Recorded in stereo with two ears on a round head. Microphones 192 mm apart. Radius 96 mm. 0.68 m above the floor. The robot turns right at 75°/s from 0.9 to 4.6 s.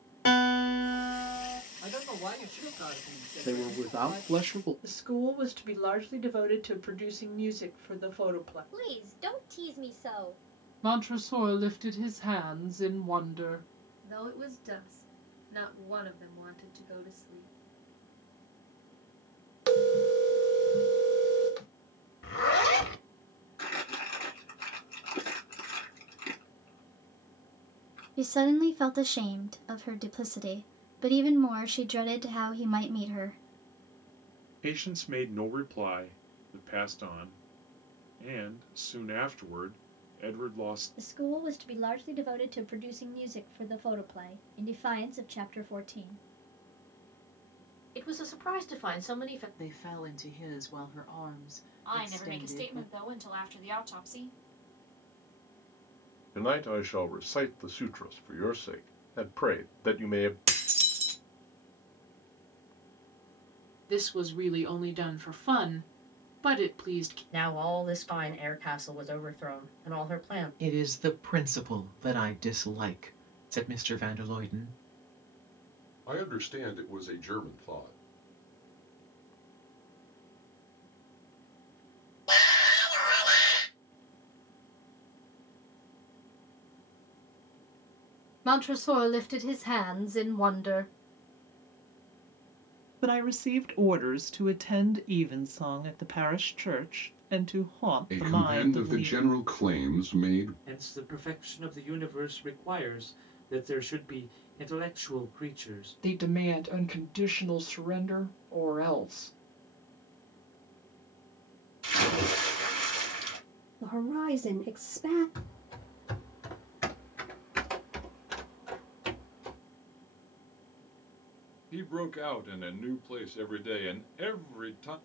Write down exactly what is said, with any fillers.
I don't know why you feel proud of me. They were without flushables. The school was to be largely devoted to producing music for the Photoplex. Please, don't tease me so. Montresor lifted his hands in wonder. Though it was dusk, not one of them wanted to go to sleep. She suddenly felt ashamed of her duplicity, but even more she dreaded how he might meet her. Patience made no reply, but passed on, and, soon afterward, Edward lost... The school was to be largely devoted to producing music for the photoplay, in defiance of Chapter fourteen. It was a surprise to find so many... They fell into his while her arms I extended. Never make a statement, though, until after the autopsy. Tonight I shall recite the sutras for your sake, and pray that you may... This was really only done for fun, but it pleased... Now all this fine air castle was overthrown, and all her plans... It is the principle that I dislike, said Mister van der Luyden. I understand it was a German thought. Montresor lifted his hands in wonder. But I received orders to attend evensong at the parish church and to haunt the mind of... A command of the general claims made... Hence the perfection of the universe requires that there should be intellectual creatures. They demand unconditional surrender or else. The horizon expands. He broke out in a new place every day, and every time...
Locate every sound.
0.2 s a guitar: 65° left, 1.9 m; by 1.6 s 115° left, 1.9 m
1.8 s a man speaking: 135° left, 2 m; by 4.3 s 40° right, 2 m
3.5 s a man speaking: 160° left, 0.5 m; by 4.7 s 110° right, 0.5 m
4.8 s a woman speaking: 45° right (ahead or behind), 1.3 m
8.7 s a woman speaking: 15° right (ahead or behind), 1.3 m
10.8 s a woman speaking: 20° right (ahead or behind), 0.8 m
14.0 s a woman speaking: 50° right (ahead or behind), 1.2 m
19.7 s a phone ringing: 55° right (ahead or behind), 0.7 m
22.2 s a zipper: 50° left (ahead or behind), 0.5 m
23.6 s crumpling: 25° left (ahead or behind), 1.2 m
28.2 s a woman speaking: 20° right (ahead or behind), 0.6 m
34.6 s a man speaking: 40° right (ahead or behind), 0.8 m
41.0 s a woman speaking: 35° right (ahead or behind), 0.8 m
48.0 s a woman speaking: 5° left (ahead or behind), 1.5 m
49.6 s a woman speaking: 15° left (ahead or behind), 1.5 m
51.9 s a woman speaking: 25° right (ahead or behind), 2 m
56.4 s a man speaking: 10° left (ahead or behind), 0.8 m
60.5 s dishes clattering: 30° right (ahead or behind), 0.8 m
63.9 s a woman speaking: 25° right (ahead or behind), 2.0 m
67.3 s a woman speaking: 5° right (ahead or behind), 1.7 m
70.6 s a woman speaking: 40° right (ahead or behind), 0.9 m
76.1 s a man speaking: 10° left (ahead or behind), 1.6 m
82.3 s a shout: 20° left (ahead or behind), 0.6 m
88.5 s a woman speaking: 5° left (ahead or behind), 1.4 m
93.0 s a woman speaking: 35° right (ahead or behind), 0.6 m
98.1 s a man speaking: 30° right (ahead or behind), 0.7 m
100.7 s a man speaking: 10° right (ahead or behind), 2.0 m
106.0 s a woman speaking: centre (ahead or behind), 1.4 m
111.8 s a splash: 30° right (ahead or behind), 1.8 m
113.8 s a woman speaking: 25° right (ahead or behind), 1.0 m
115.3 s running footsteps: 20° left (ahead or behind), 0.9 m; by 119.6 s 5° right (ahead or behind), 1.6 m
121.7 s a man speaking: 5° left (ahead or behind), 0.8 m